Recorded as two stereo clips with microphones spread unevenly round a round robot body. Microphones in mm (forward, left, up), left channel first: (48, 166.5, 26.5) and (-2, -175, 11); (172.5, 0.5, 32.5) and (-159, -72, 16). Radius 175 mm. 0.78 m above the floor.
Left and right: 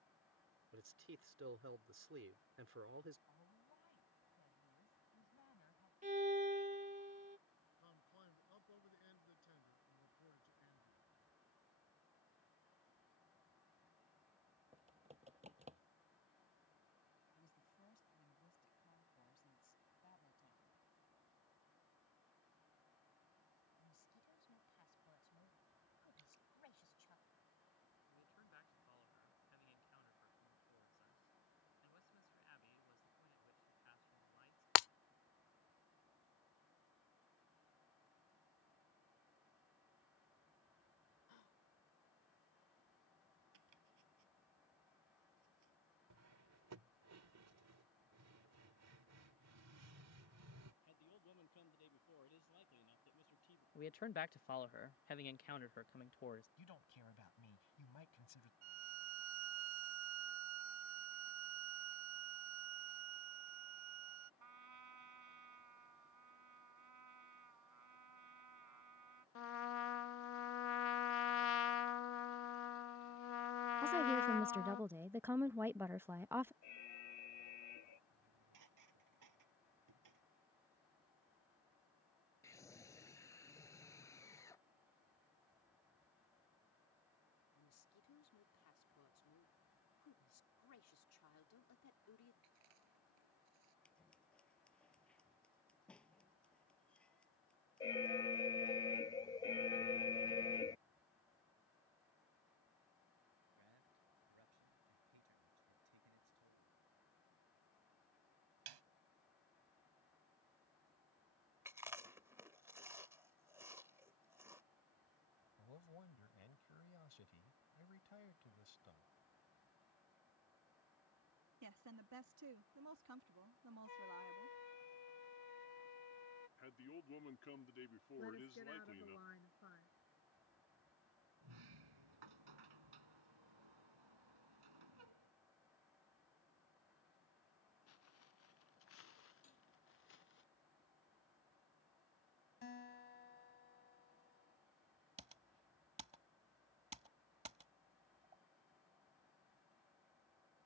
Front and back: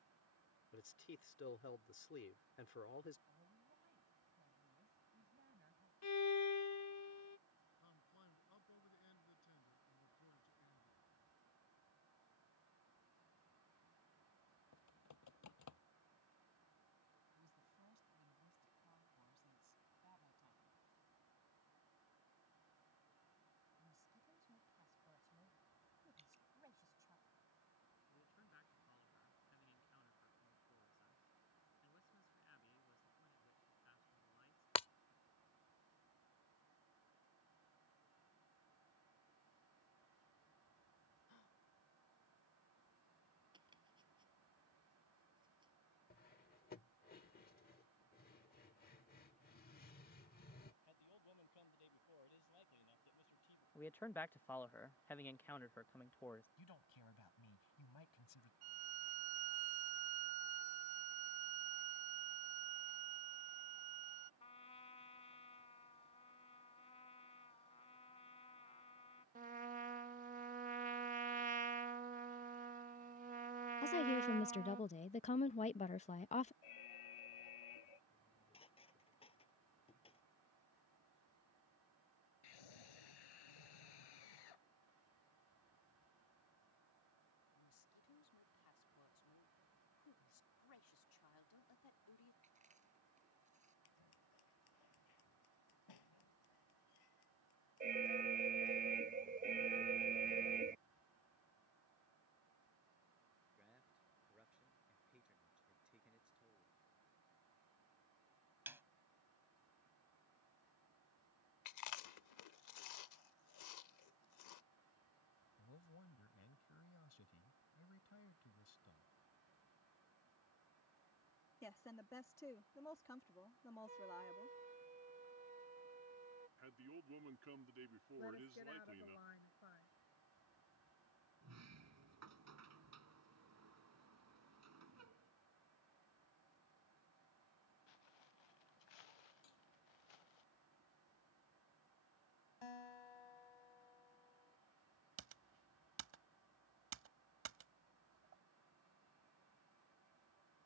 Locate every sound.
0.7 s a man speaking: 45° right
3.3 s a woman speaking: 130° left
6.0 s a violin: 30° right
7.8 s a man speaking: 55° left
14.7 s typing on a keyboard: 25° right
17.4 s a woman speaking: 150° left
23.8 s a woman speaking: 110° left
26.2 s dripping: 95° right
28.1 s a man speaking: 70° left
34.8 s breaking glass: 85° left
41.3 s a gasp: 55° left
43.5 s chopping: 90° right
46.1 s cutlery clinking: 50° right
50.8 s a man speaking: 35° left
53.8 s a man speaking: 95° left
56.6 s a man speaking: 50° left
58.6 s a violin: 145° right
64.4 s a trumpet: 60° right
69.3 s a trumpet: 130° left
73.8 s a woman speaking: 30° right
76.6 s an alarm: 35° left
78.1 s dishes clattering: 60° right
82.4 s a scream: straight ahead
87.5 s a woman speaking: 35° left
92.4 s chewing: 100° right
93.8 s scissors: 5° right
97.8 s an alarm: 155° left
103.6 s a man speaking: 80° right
108.7 s a snare drum: 85° right
111.7 s chewing: 15° right
115.6 s a man speaking: 65° left
121.6 s a woman speaking: 70° right
123.8 s a flute: 125° left
126.6 s a man speaking: 140° left
128.2 s a woman speaking: 30° left
131.4 s a sliding door: 125° right
137.9 s footsteps: 35° left; by 140.4 s 25° left
139.4 s dishes clattering: 10° left
142.6 s a guitar: 20° left
145.2 s typing on a keyboard: 160° right